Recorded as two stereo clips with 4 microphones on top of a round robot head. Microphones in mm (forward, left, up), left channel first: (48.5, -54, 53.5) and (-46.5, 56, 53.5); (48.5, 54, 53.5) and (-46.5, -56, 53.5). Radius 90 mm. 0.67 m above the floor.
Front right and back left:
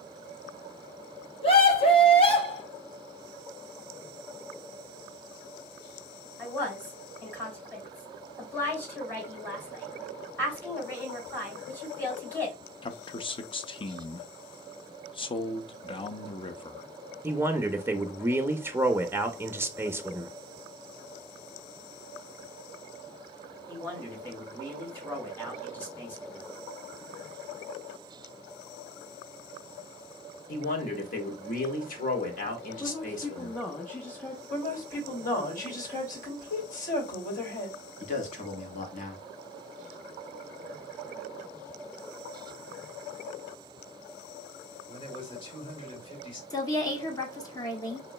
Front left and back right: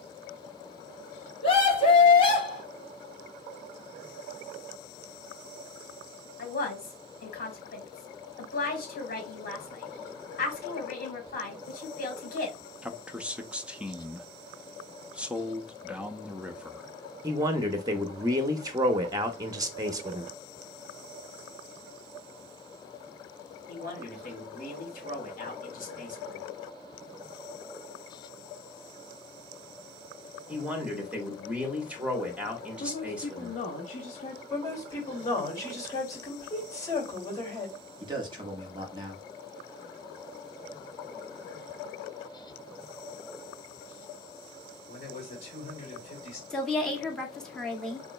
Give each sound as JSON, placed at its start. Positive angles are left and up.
{"t": 1.4, "sound": "a scream", "azimuth_deg": 0, "distance_m": 2.0}
{"t": 6.4, "sound": "a woman speaking", "azimuth_deg": 30, "distance_m": 3.0}
{"t": 12.8, "sound": "a man speaking", "azimuth_deg": -55, "distance_m": 0.6}
{"t": 17.2, "sound": "a man speaking", "azimuth_deg": -170, "distance_m": 0.6}
{"t": 23.7, "sound": "a man speaking", "azimuth_deg": 30, "distance_m": 2.5}
{"t": 30.5, "sound": "a man speaking", "azimuth_deg": -50, "distance_m": 1.5}
{"t": 32.8, "sound": "a woman speaking", "azimuth_deg": 25, "distance_m": 0.9}
{"t": 34.5, "sound": "a woman speaking", "azimuth_deg": -20, "distance_m": 2.5}
{"t": 38.0, "sound": "a man speaking", "azimuth_deg": -75, "distance_m": 1.6}
{"t": 44.9, "sound": "a man speaking", "azimuth_deg": 0, "distance_m": 3.0}
{"t": 46.5, "sound": "a woman speaking", "azimuth_deg": -30, "distance_m": 1.2}